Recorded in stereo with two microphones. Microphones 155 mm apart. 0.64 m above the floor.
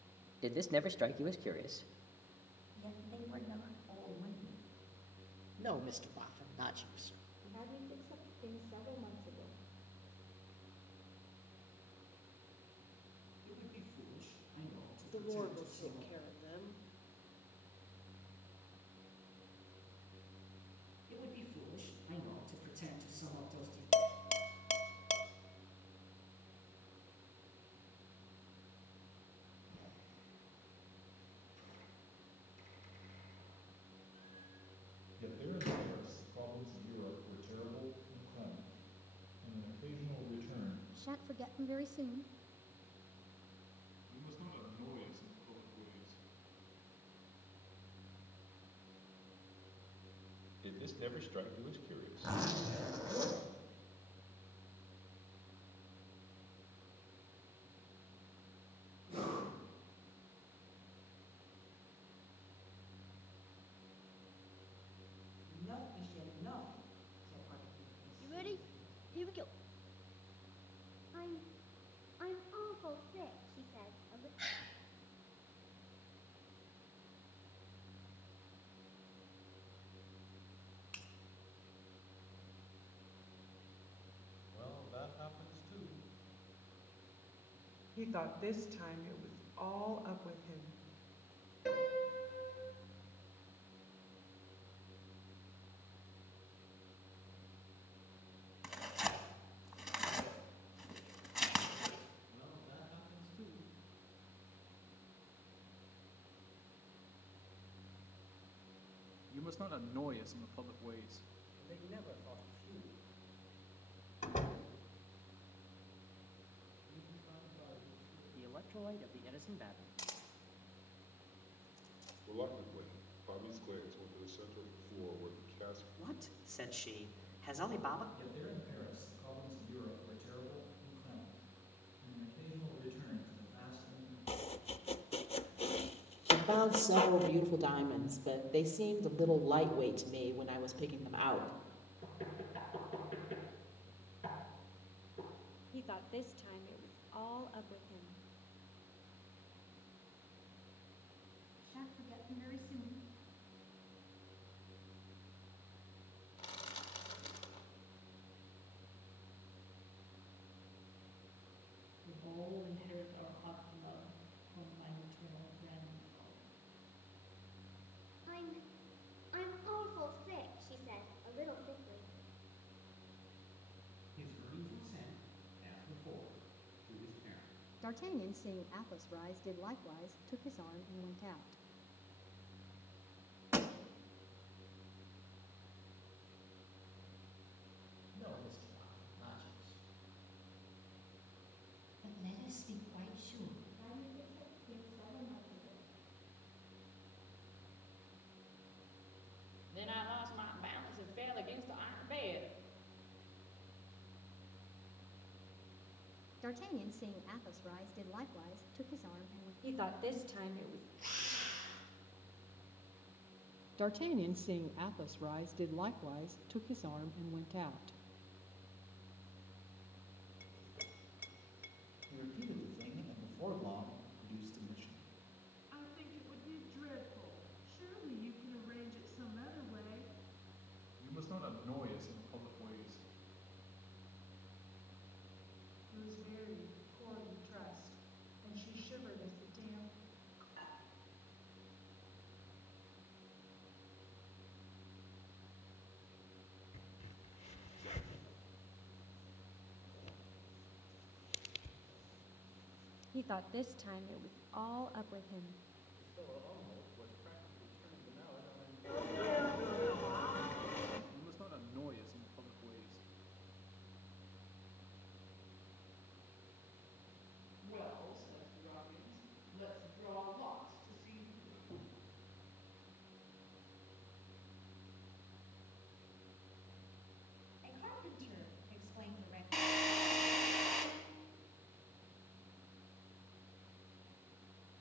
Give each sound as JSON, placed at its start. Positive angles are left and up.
{"t": 0.4, "sound": "a man speaking", "side_deg": -25, "distance_m": 0.7}
{"t": 2.8, "sound": "a woman speaking", "side_deg": -35, "distance_m": 4.0}
{"t": 5.6, "sound": "a man speaking", "side_deg": -60, "distance_m": 1.0}
{"t": 7.4, "sound": "a woman speaking", "side_deg": -45, "distance_m": 1.5}
{"t": 13.4, "sound": "a man speaking", "side_deg": -85, "distance_m": 8.0}
{"t": 15.1, "sound": "a woman speaking", "side_deg": 40, "distance_m": 1.1}
{"t": 21.1, "sound": "a man speaking", "side_deg": -65, "distance_m": 6.0}
{"t": 23.9, "sound": "dishes clattering", "side_deg": 55, "distance_m": 0.8}
{"t": 29.7, "sound": "a door slam", "side_deg": -55, "distance_m": 5.0}
{"t": 35.2, "sound": "a man speaking", "side_deg": -75, "distance_m": 2.5}
{"t": 40.9, "sound": "a woman speaking", "side_deg": -30, "distance_m": 0.6}
{"t": 44.1, "sound": "a man speaking", "side_deg": -80, "distance_m": 4.5}
{"t": 50.6, "sound": "a man speaking", "side_deg": -40, "distance_m": 2.5}
{"t": 52.2, "sound": "a zipper", "side_deg": -25, "distance_m": 4.0}
{"t": 59.1, "sound": "breathing", "side_deg": -40, "distance_m": 7.5}
{"t": 65.5, "sound": "a woman speaking", "side_deg": 5, "distance_m": 8.0}
{"t": 68.2, "sound": "a child speaking", "side_deg": 10, "distance_m": 0.6}
{"t": 71.1, "sound": "a woman speaking", "side_deg": -5, "distance_m": 1.0}
{"t": 74.4, "sound": "a gasp", "side_deg": -5, "distance_m": 3.0}
{"t": 80.9, "sound": "a finger snap", "side_deg": 10, "distance_m": 1.9}
{"t": 84.5, "sound": "a man speaking", "side_deg": 20, "distance_m": 3.5}
{"t": 88.0, "sound": "a woman speaking", "side_deg": -20, "distance_m": 2.5}
{"t": 91.7, "sound": "a piano", "side_deg": -5, "distance_m": 4.0}
{"t": 98.6, "sound": "tearing paper", "side_deg": -5, "distance_m": 1.6}
{"t": 102.3, "sound": "a man speaking", "side_deg": -60, "distance_m": 6.5}
{"t": 109.3, "sound": "a man speaking", "side_deg": -25, "distance_m": 0.9}
{"t": 111.6, "sound": "a man speaking", "side_deg": -15, "distance_m": 3.0}
{"t": 114.2, "sound": "a door slam", "side_deg": 55, "distance_m": 1.2}
{"t": 116.9, "sound": "a man speaking", "side_deg": -60, "distance_m": 8.0}
{"t": 118.3, "sound": "a man speaking", "side_deg": -10, "distance_m": 0.9}
{"t": 120.0, "sound": "a camera shutter", "side_deg": 25, "distance_m": 1.9}
{"t": 122.3, "sound": "a man speaking", "side_deg": -55, "distance_m": 2.5}
{"t": 126.0, "sound": "a man speaking", "side_deg": 5, "distance_m": 1.9}
{"t": 128.2, "sound": "a man speaking", "side_deg": 10, "distance_m": 8.5}
{"t": 134.3, "sound": "chopping", "side_deg": 45, "distance_m": 0.5}
{"t": 136.3, "sound": "a woman speaking", "side_deg": -50, "distance_m": 1.9}
{"t": 142.0, "sound": "knocking", "side_deg": -65, "distance_m": 5.0}
{"t": 145.7, "sound": "a woman speaking", "side_deg": 45, "distance_m": 0.8}
{"t": 151.6, "sound": "a woman speaking", "side_deg": -10, "distance_m": 4.0}
{"t": 156.4, "sound": "crushing", "side_deg": 35, "distance_m": 1.8}
{"t": 162.1, "sound": "a woman speaking", "side_deg": -75, "distance_m": 4.5}
{"t": 168.3, "sound": "a woman speaking", "side_deg": -60, "distance_m": 2.5}
{"t": 174.2, "sound": "a man speaking", "side_deg": -80, "distance_m": 4.5}
{"t": 177.8, "sound": "a woman speaking", "side_deg": 25, "distance_m": 0.8}
{"t": 183.5, "sound": "a pop", "side_deg": -15, "distance_m": 0.8}
{"t": 188.1, "sound": "a man speaking", "side_deg": -40, "distance_m": 4.0}
{"t": 192.0, "sound": "a woman speaking", "side_deg": -65, "distance_m": 4.5}
{"t": 193.7, "sound": "a woman speaking", "side_deg": -25, "distance_m": 7.5}
{"t": 199.7, "sound": "a woman speaking", "side_deg": -55, "distance_m": 2.0}
{"t": 206.4, "sound": "a woman speaking", "side_deg": 0, "distance_m": 1.1}
{"t": 209.6, "sound": "a woman speaking", "side_deg": -35, "distance_m": 1.6}
{"t": 211.0, "sound": "a drill", "side_deg": -65, "distance_m": 9.0}
{"t": 213.8, "sound": "a woman speaking", "side_deg": -40, "distance_m": 0.6}
{"t": 220.4, "sound": "a clink", "side_deg": -15, "distance_m": 1.2}
{"t": 222.1, "sound": "a man speaking", "side_deg": -55, "distance_m": 3.5}
{"t": 225.7, "sound": "a woman speaking", "side_deg": -20, "distance_m": 5.0}
{"t": 231.0, "sound": "a man speaking", "side_deg": -20, "distance_m": 3.0}
{"t": 235.9, "sound": "a woman speaking", "side_deg": -30, "distance_m": 5.5}
{"t": 240.6, "sound": "dishes clattering", "side_deg": -80, "distance_m": 5.0}
{"t": 246.7, "sound": "a crack", "side_deg": 50, "distance_m": 0.7}
{"t": 253.1, "sound": "a woman speaking", "side_deg": -30, "distance_m": 0.5}
{"t": 256.0, "sound": "a man speaking", "side_deg": -5, "distance_m": 2.5}
{"t": 258.8, "sound": "a sneeze", "side_deg": 15, "distance_m": 2.5}
{"t": 261.1, "sound": "a man speaking", "side_deg": -20, "distance_m": 0.9}
{"t": 267.6, "sound": "a woman speaking", "side_deg": -85, "distance_m": 8.5}
{"t": 271.4, "sound": "a squeak", "side_deg": -35, "distance_m": 7.0}
{"t": 277.6, "sound": "a woman speaking", "side_deg": -65, "distance_m": 4.5}
{"t": 279.5, "sound": "a drill", "side_deg": 5, "distance_m": 3.5}